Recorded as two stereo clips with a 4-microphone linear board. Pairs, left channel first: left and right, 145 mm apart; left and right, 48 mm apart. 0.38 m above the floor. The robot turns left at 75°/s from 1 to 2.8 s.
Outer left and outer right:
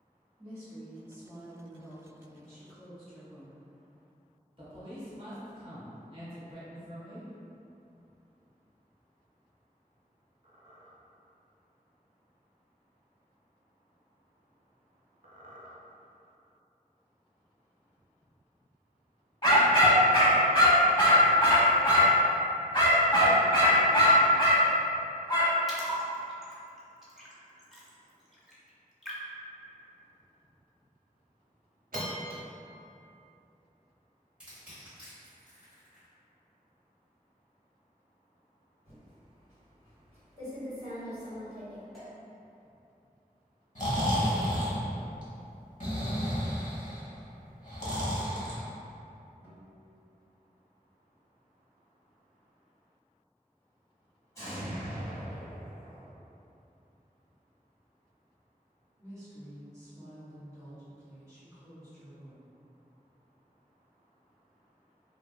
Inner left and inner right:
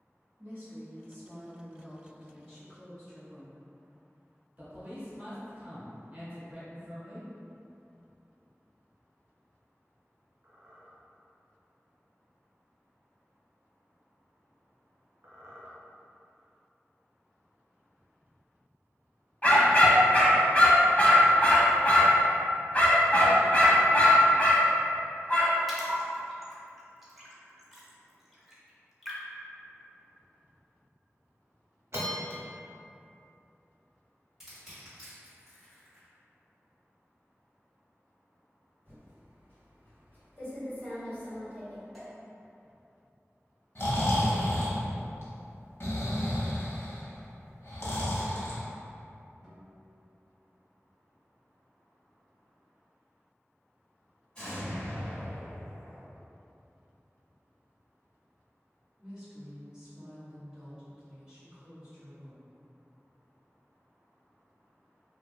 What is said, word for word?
Mystery startled and helped as she closed her room. "The police must come," answered Breton firmly. This is the sound of someone digging. Mystery smiled indulgently as she closed her room.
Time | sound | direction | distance
0.4 | a woman speaking | 65° right | 1.6 m
4.6 | a man speaking | 35° right (ahead or behind) | 0.9 m
10.4 | a squeak | 40° right (ahead or behind) | 1.4 m
15.2 | a squeak | 65° right (ahead or behind) | 0.6 m
19.4 | a dog barking | 35° left (ahead or behind) | 0.6 m
25.7 | a splash | centre (ahead or behind) | 0.5 m
31.9 | a bell | 70° right (ahead or behind) | 0.5 m
34.4 | crushing | 5° right (ahead or behind) | 1.8 m
38.9 | typing on a keyboard | 40° left (ahead or behind) | 1.8 m
41.9 | dripping | centre (ahead or behind) | 1.3 m
43.8 | snoring | 60° left (ahead or behind) | 0.7 m
49.4 | a guitar | 10° right (ahead or behind) | 0.8 m
54.4 | an explosion | 20° left (ahead or behind) | 1.9 m
59.0 | a woman speaking | 20° right (ahead or behind) | 1.5 m